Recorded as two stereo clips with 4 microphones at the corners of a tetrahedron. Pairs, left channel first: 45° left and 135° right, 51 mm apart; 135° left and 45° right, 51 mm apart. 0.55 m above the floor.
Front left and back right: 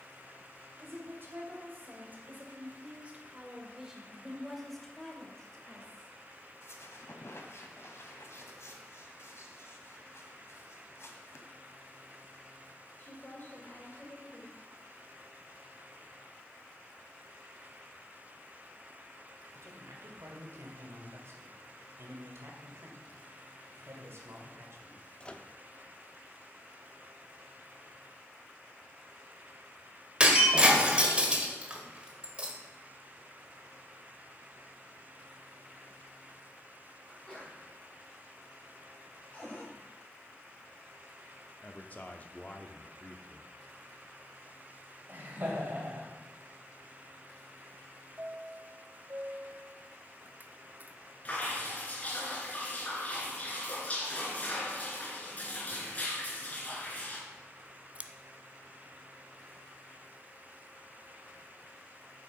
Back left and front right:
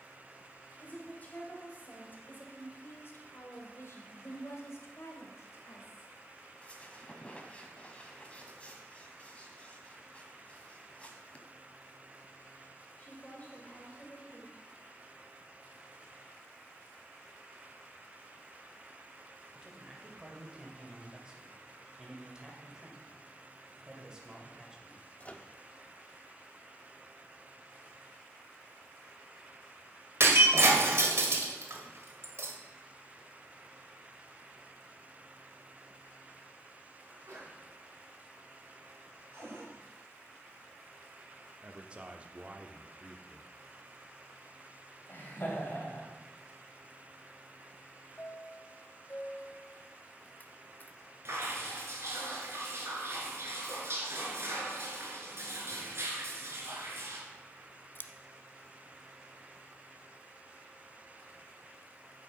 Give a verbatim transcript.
Is it the turbidal scent is a confused hollow vision, then what is twilight to us? She flushed her hand to the heat. It's a happy part of the campaign on dusk, and the attacking Trent, head of a small detachment. Everett's eyes widened briefly.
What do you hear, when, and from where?
0.8 s a woman speaking: 165° right, 3 m; by 6.1 s 115° left, 2.5 m
6.6 s a squeak: 70° left, 1.5 m
13.0 s a woman speaking: 80° left, 2.5 m
19.6 s a man speaking: 120° right, 2.0 m
25.2 s a microwave: 100° left, 0.6 m
30.2 s breaking glass: 70° right, 1.5 m
37.1 s a sneeze: 30° right, 5 m
39.3 s a cupboard door: 20° right, 3 m
41.6 s a man speaking: 10° left, 0.9 m
45.1 s laughter: straight behind, 3 m
48.2 s a chime: straight behind, 0.5 m
51.2 s dripping: 15° right, 2.5 m
58.0 s scissors: 170° left, 0.6 m